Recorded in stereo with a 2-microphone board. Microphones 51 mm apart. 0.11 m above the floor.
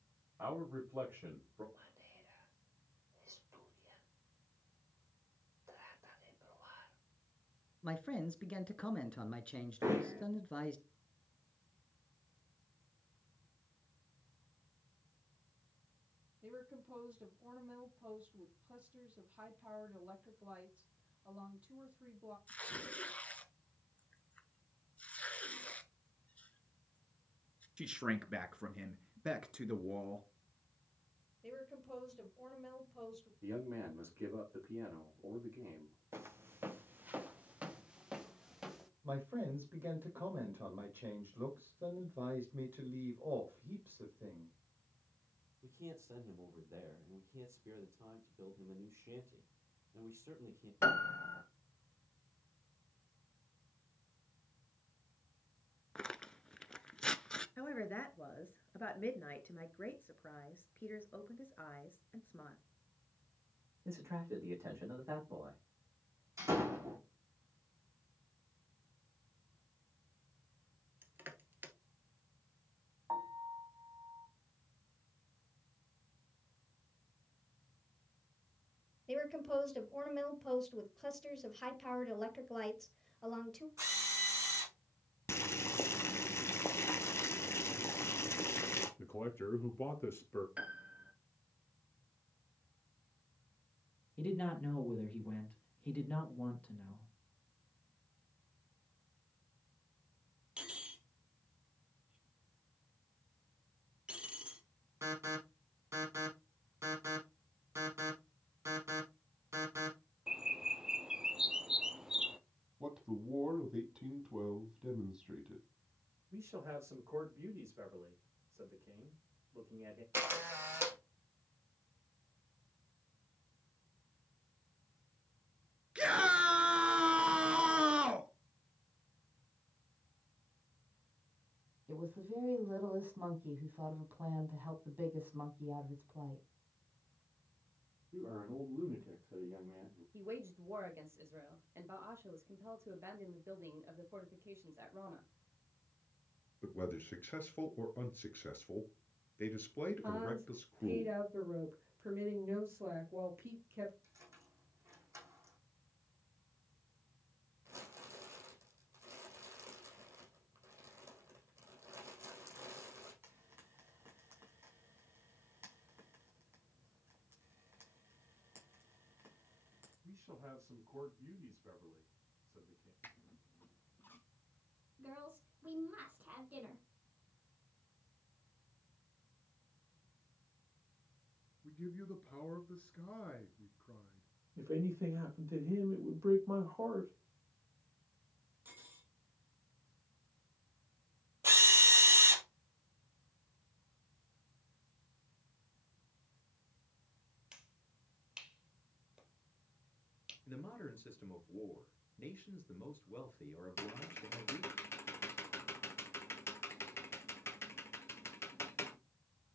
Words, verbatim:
Our reflection pro- Manera, estudia, trata de probar. My friends began to comment on my changed most unadvised. They were composed of ornamental posts with clusters of high-powered electric lights along two or three blocks. She shrank back from him, back to the wall. They were composed of ornamental posts. The young man must give up the piano or the game. My friends began to comment on my changed looks and advised me to leave off heaps of things. We can't send him over there, and we can't spare the time to build him a new shanty. And we certainly can't... However that was, about midnight, to my great surprise, Peters opened his eyes and smiled. This attracted the attention of the fat boy. They were composed of ornamental posts with clusters of high-powered electric lights along two... The collector who bought this spur... He did not know whither he went. He did not want to know. What the War of eighteen twelve demonstrated. We shall have some court beauties, Beverly, said the king, looking at him. It was the very littlest monkey who thought of a plan to help the biggest monkey out of its plight. You are an old lunatic, said a young man. He waged war against Israel, and Baasha was compelled to abandon the building of the fortifications at Ramah. But whether successful or unsuccessful, they displayed a Hans reckless cruelty. Paid out the rope, permitting no slack, while Pete kept... We shall have some court beauties, Beverly, said the king. Girls, we must have dinner. We give you the power of the sky, we cried. If anything happened to him, it would break my heart. In the modern system of war, nations the most wealthy are obliged to have leaders.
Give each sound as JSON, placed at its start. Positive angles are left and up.
{"t": 0.4, "sound": "a man speaking", "side_deg": -50, "distance_m": 6.0}
{"t": 1.7, "sound": "whispering", "side_deg": -70, "distance_m": 4.0}
{"t": 7.8, "sound": "a man speaking", "side_deg": 20, "distance_m": 1.1}
{"t": 9.8, "sound": "hammering", "side_deg": -85, "distance_m": 5.5}
{"t": 16.4, "sound": "a woman speaking", "side_deg": -30, "distance_m": 3.0}
{"t": 22.5, "sound": "tearing paper", "side_deg": 30, "distance_m": 0.7}
{"t": 27.8, "sound": "a man speaking", "side_deg": -15, "distance_m": 1.2}
{"t": 31.4, "sound": "a woman speaking", "side_deg": 5, "distance_m": 2.5}
{"t": 33.4, "sound": "a man speaking", "side_deg": -50, "distance_m": 6.0}
{"t": 36.1, "sound": "footsteps", "side_deg": -60, "distance_m": 1.6}
{"t": 39.0, "sound": "a man speaking", "side_deg": -45, "distance_m": 4.5}
{"t": 45.6, "sound": "a man speaking", "side_deg": -65, "distance_m": 3.5}
{"t": 50.8, "sound": "a piano", "side_deg": 55, "distance_m": 2.0}
{"t": 56.0, "sound": "tearing paper", "side_deg": 15, "distance_m": 0.5}
{"t": 57.6, "sound": "a woman speaking", "side_deg": 40, "distance_m": 1.4}
{"t": 63.9, "sound": "a man speaking", "side_deg": -60, "distance_m": 6.0}
{"t": 66.4, "sound": "a door slam", "side_deg": -75, "distance_m": 6.0}
{"t": 71.0, "sound": "crushing", "side_deg": -45, "distance_m": 1.5}
{"t": 73.1, "sound": "a piano", "side_deg": -70, "distance_m": 3.0}
{"t": 79.1, "sound": "a woman speaking", "side_deg": 5, "distance_m": 2.0}
{"t": 83.8, "sound": "a drill", "side_deg": -80, "distance_m": 5.0}
{"t": 85.3, "sound": "boiling", "side_deg": 60, "distance_m": 1.1}
{"t": 89.0, "sound": "a man speaking", "side_deg": 50, "distance_m": 1.6}
{"t": 90.6, "sound": "a piano", "side_deg": -25, "distance_m": 1.1}
{"t": 94.2, "sound": "a man speaking", "side_deg": 35, "distance_m": 2.5}
{"t": 100.6, "sound": "cutlery clinking", "side_deg": -20, "distance_m": 1.7}
{"t": 105.0, "sound": "an alarm", "side_deg": -65, "distance_m": 5.0}
{"t": 110.3, "sound": "a bird", "side_deg": -15, "distance_m": 0.6}
{"t": 112.8, "sound": "a man speaking", "side_deg": -20, "distance_m": 3.0}
{"t": 116.3, "sound": "a man speaking", "side_deg": -65, "distance_m": 5.5}
{"t": 120.1, "sound": "a camera shutter", "side_deg": -55, "distance_m": 3.5}
{"t": 126.0, "sound": "a scream", "side_deg": -25, "distance_m": 1.3}
{"t": 131.9, "sound": "a woman speaking", "side_deg": -40, "distance_m": 4.5}
{"t": 138.1, "sound": "a man speaking", "side_deg": -50, "distance_m": 5.0}
{"t": 140.1, "sound": "a woman speaking", "side_deg": -60, "distance_m": 2.5}
{"t": 146.6, "sound": "a man speaking", "side_deg": 40, "distance_m": 1.8}
{"t": 150.0, "sound": "a woman speaking", "side_deg": -50, "distance_m": 3.0}
{"t": 154.0, "sound": "keys jangling", "side_deg": -75, "distance_m": 4.5}
{"t": 157.7, "sound": "crumpling", "side_deg": -65, "distance_m": 4.0}
{"t": 163.2, "sound": "frying", "side_deg": -50, "distance_m": 6.0}
{"t": 170.0, "sound": "a man speaking", "side_deg": -75, "distance_m": 5.5}
{"t": 173.0, "sound": "a squeak", "side_deg": 45, "distance_m": 1.1}
{"t": 175.0, "sound": "a woman speaking", "side_deg": -35, "distance_m": 4.5}
{"t": 181.6, "sound": "a man speaking", "side_deg": 25, "distance_m": 1.2}
{"t": 184.6, "sound": "a man speaking", "side_deg": -70, "distance_m": 3.0}
{"t": 188.7, "sound": "cutlery clinking", "side_deg": -45, "distance_m": 3.5}
{"t": 191.4, "sound": "a drill", "side_deg": -60, "distance_m": 1.3}
{"t": 197.5, "sound": "a finger snap", "side_deg": -15, "distance_m": 3.0}
{"t": 200.5, "sound": "a man speaking", "side_deg": 40, "distance_m": 2.0}
{"t": 203.8, "sound": "typing on a keyboard", "side_deg": 55, "distance_m": 1.2}